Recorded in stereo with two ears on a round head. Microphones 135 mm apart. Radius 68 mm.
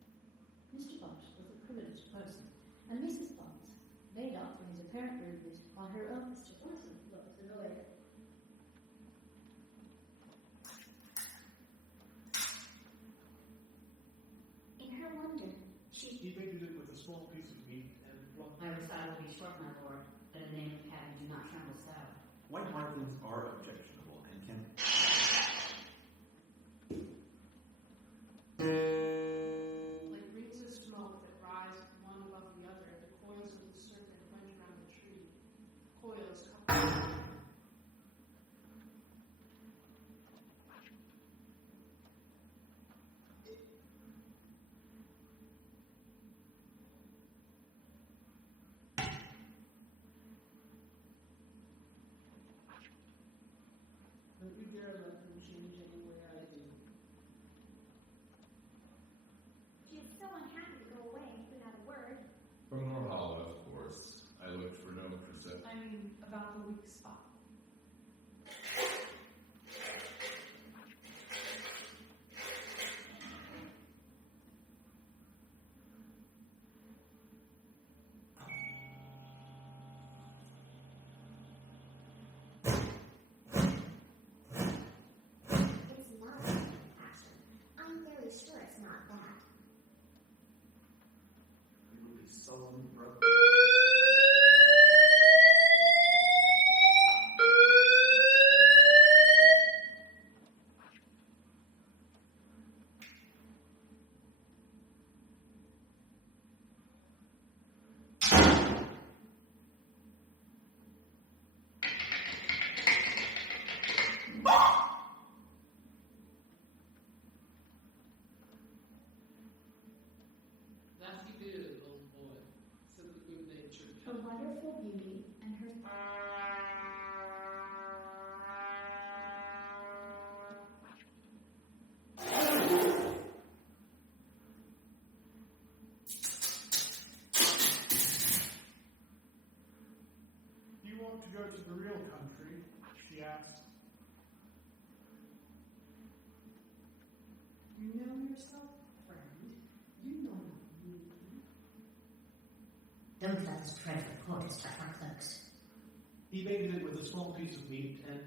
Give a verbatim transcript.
Mister Bunce was a privileged person, and Missus Bunce made up for his apparent rudeness by her own Mister Look at the lawyer. In her wonder, she... He baked it with a small piece of meat and... Well, I was silent to be short, my lord, that the name of Captain do not tremble stout. White markings are objectionable and can... Like rings of smoke that rise one above the other, the coils of the serpent went around the tree. Coils coupled. Don't you dare let them change any way I do. She is so unhappy to go away without a word. From Norhala, of course. I looked for no perception. I mean, about the weak spot. Sure, it's not that. It would be sullen broken. That's good, old boy, said the good-natured. Her wonderful beauty and her... You want to go to the real country? She asked. You know yourself, friend. You know not. Don't let us tread for quarters like our cloaks. He baked it with a small piece of meat and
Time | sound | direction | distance
0.7 | a woman speaking | 25° right (ahead or behind) | 0.9 m
6.3 | a woman speaking | 55° left (ahead or behind) | 1.2 m
10.6 | a camera shutter | 25° left (ahead or behind) | 0.8 m
14.8 | a woman speaking | 25° right (ahead or behind) | 1.1 m
16.2 | a man speaking | 20° left (ahead or behind) | 1.3 m
18.6 | a woman speaking | 50° right (ahead or behind) | 1.7 m
22.5 | a man speaking | 15° right (ahead or behind) | 0.6 m
24.8 | a camera shutter | 60° right (ahead or behind) | 0.8 m
26.9 | a zipper | 40° right (ahead or behind) | 0.7 m
28.6 | a guitar | 25° right (ahead or behind) | 1.7 m
30.1 | a woman speaking | 25° right (ahead or behind) | 0.7 m
36.7 | a thud | 10° right (ahead or behind) | 1.4 m
43.5 | a cowbell | 55° right (ahead or behind) | 1.6 m
49.0 | tapping | 20° right (ahead or behind) | 0.6 m
54.4 | a woman speaking | 15° left (ahead or behind) | 0.8 m
59.9 | a woman speaking | 10° left (ahead or behind) | 0.6 m
62.7 | a man speaking | 20° right (ahead or behind) | 0.9 m
65.6 | a woman speaking | centre (ahead or behind) | 0.9 m
68.5 | cutlery clinking | 30° right (ahead or behind) | 1.7 m
73.0 | a drawer | 85° right | 1.0 m
78.4 | a microwave | 15° right (ahead or behind) | 0.5 m
82.6 | a whoosh | 20° right (ahead or behind) | 0.5 m
85.9 | a woman speaking | 45° right (ahead or behind) | 1.2 m
91.9 | a man speaking | 40° right (ahead or behind) | 1.6 m
93.2 | an alarm | 15° right (ahead or behind) | 0.8 m
103.0 | a finger snap | 45° right (ahead or behind) | 0.9 m
108.2 | a door slam | 50° right (ahead or behind) | 1.4 m
111.8 | typing on a keyboard | 30° left (ahead or behind) | 0.5 m
114.3 | a scream | 10° right (ahead or behind) | 1.3 m
121.0 | a woman speaking | 40° right (ahead or behind) | 0.8 m
124.1 | a woman speaking | centre (ahead or behind) | 1.1 m
125.8 | a trumpet | 65° right (ahead or behind) | 1.9 m
132.2 | a zipper | 40° left (ahead or behind) | 1.2 m
136.1 | tape being pulled | 35° right (ahead or behind) | 1.9 m
137.4 | a snare drum | 70° left (ahead or behind) | 0.7 m
140.8 | a man speaking | 15° right (ahead or behind) | 0.6 m
147.7 | a woman speaking | 45° right (ahead or behind) | 1.5 m
153.2 | a woman speaking | 55° right (ahead or behind) | 1.4 m
156.3 | a man speaking | 15° left (ahead or behind) | 1.6 m